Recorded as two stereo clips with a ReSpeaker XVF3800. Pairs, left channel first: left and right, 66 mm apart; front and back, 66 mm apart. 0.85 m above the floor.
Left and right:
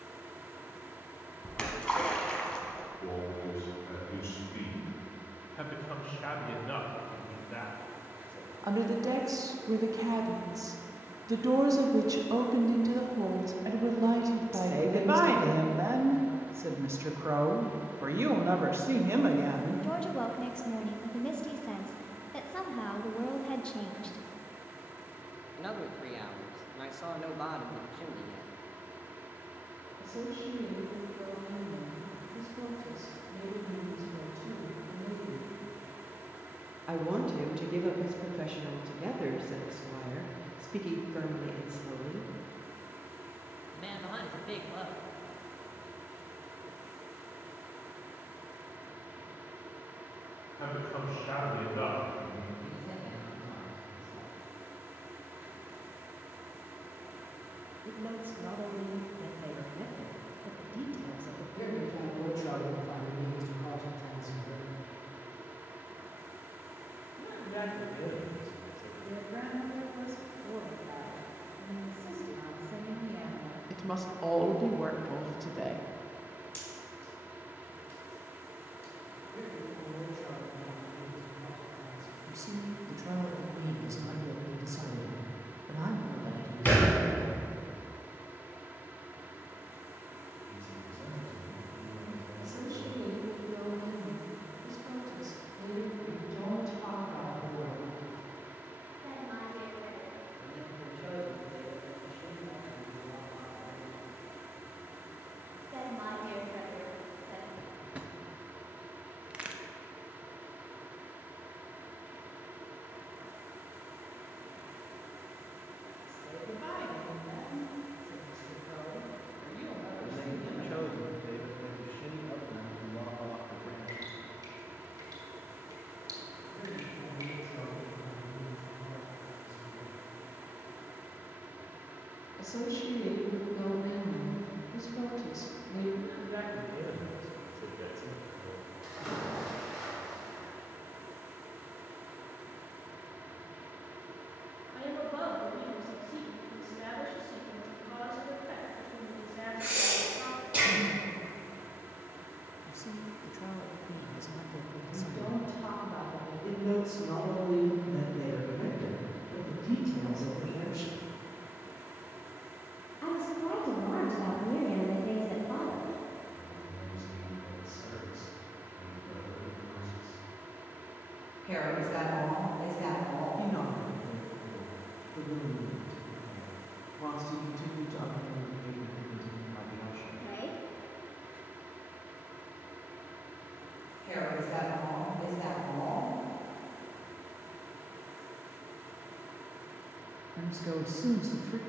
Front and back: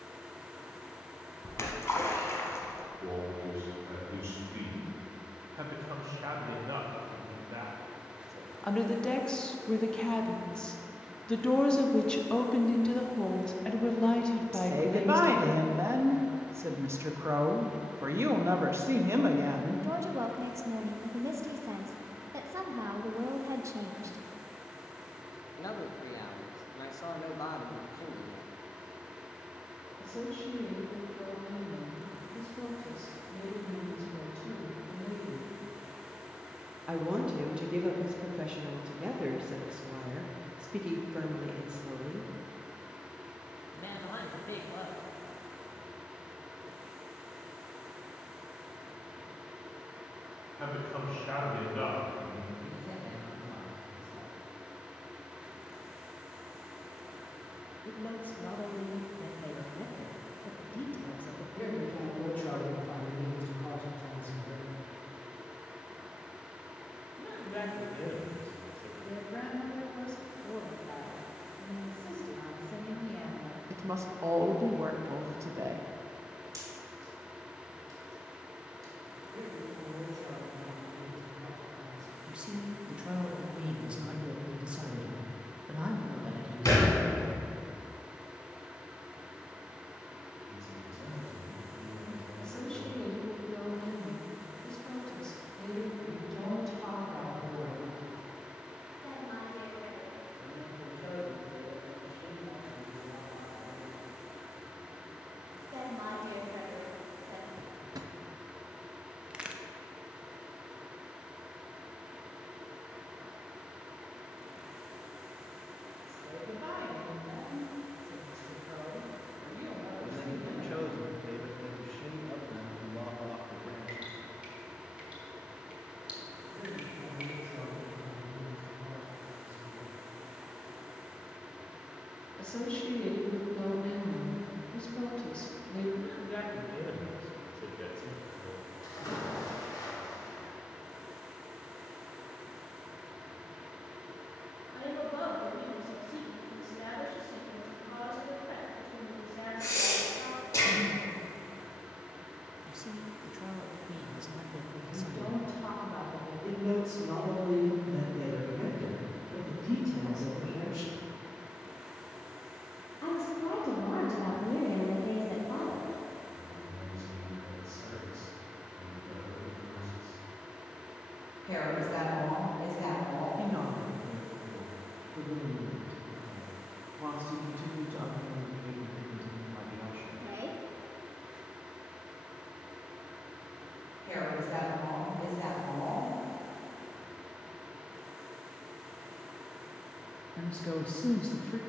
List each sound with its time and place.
1.4 s a splash: 15° left, 1.0 m
3.0 s a man speaking: 135° left, 1.9 m
5.5 s a man speaking: 155° left, 1.0 m
8.6 s a woman speaking: 75° right, 0.7 m
14.5 s a woman speaking: 135° right, 0.6 m
19.8 s a woman speaking: 160° left, 0.6 m
25.6 s a man speaking: 5° right, 0.6 m
30.0 s a woman speaking: 70° right, 1.0 m
36.9 s a woman speaking: 140° right, 0.6 m
43.7 s a woman speaking: 15° left, 0.8 m
50.6 s a man speaking: 75° left, 1.6 m
52.6 s a man speaking: 105° left, 2.5 m
57.9 s a man speaking: 50° right, 0.8 m
61.5 s a man speaking: 65° left, 1.6 m
67.2 s a man speaking: 65° left, 1.2 m
69.0 s a woman speaking: 65° right, 1.0 m
73.7 s a woman speaking: 175° left, 0.6 m
76.5 s a pop: 145° left, 3 m
79.3 s a man speaking: 160° left, 2 m
82.3 s a woman speaking: 110° right, 1.0 m
86.7 s a thud: 30° left, 1.8 m
90.5 s a man speaking: 25° left, 2.5 m
92.4 s a woman speaking: 75° right, 1.3 m
96.0 s a woman speaking: 85° left, 2.5 m
99.0 s a woman speaking: 40° right, 1.6 m
100.4 s a man speaking: 5° right, 2.5 m
105.7 s a woman speaking: 150° right, 1.5 m
107.6 s a drawer: 160° right, 0.5 m
109.3 s a crack: 135° right, 0.5 m
116.1 s a woman speaking: 160° left, 0.9 m
120.0 s a man speaking: 75° left, 0.8 m
123.9 s dripping: 105° right, 1.5 m
126.5 s a man speaking: 125° left, 2 m
132.4 s a woman speaking: 70° left, 1.3 m
136.0 s a man speaking: 70° right, 0.8 m
138.8 s a splash: 5° right, 2 m
144.7 s a woman speaking: 5° left, 1.1 m
149.6 s breathing: 25° right, 1.9 m
152.7 s a woman speaking: 110° left, 0.6 m
154.8 s a woman speaking: 50° left, 1.3 m
156.4 s a man speaking: 95° left, 1.8 m
163.0 s a woman speaking: 30° left, 0.9 m
166.3 s a man speaking: 150° left, 2 m
171.4 s a woman speaking: 25° left, 3 m
173.4 s a woman speaking: 120° left, 0.9 m
180.2 s a woman speaking: 135° left, 0.8 m
184.0 s a woman speaking: 50° left, 3 m
190.4 s a woman speaking: 65° right, 0.5 m